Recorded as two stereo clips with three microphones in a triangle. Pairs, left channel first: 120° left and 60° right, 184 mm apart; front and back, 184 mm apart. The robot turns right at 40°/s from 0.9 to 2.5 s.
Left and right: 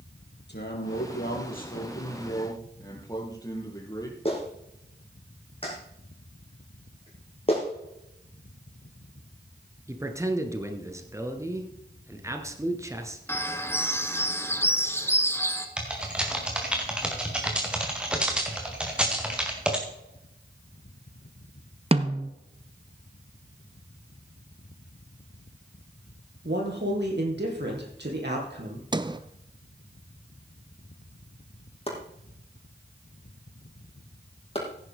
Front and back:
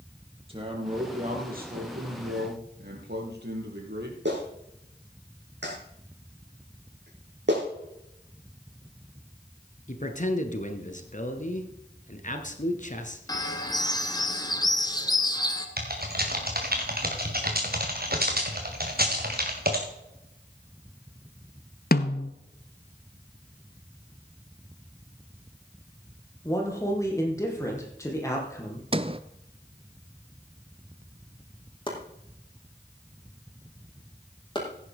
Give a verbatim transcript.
Tom rode down the sloping hill and plunged into the grate. He pretended to invisibility and absolute chastity. One wholly indifferent to the outcome.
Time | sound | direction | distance
0.5 | a man speaking | 125° left | 3.5 m
4.2 | a clap | 175° left | 4 m
9.9 | a man speaking | 5° left | 1.7 m
13.3 | a bird | 50° left | 1.1 m
15.8 | typing on a keyboard | 145° right | 2.5 m
21.9 | a snare drum | 10° right | 1.2 m
26.4 | a man speaking | 75° right | 4 m
28.9 | a sliding door | 120° right | 0.5 m
31.9 | chopping | 65° left | 3.5 m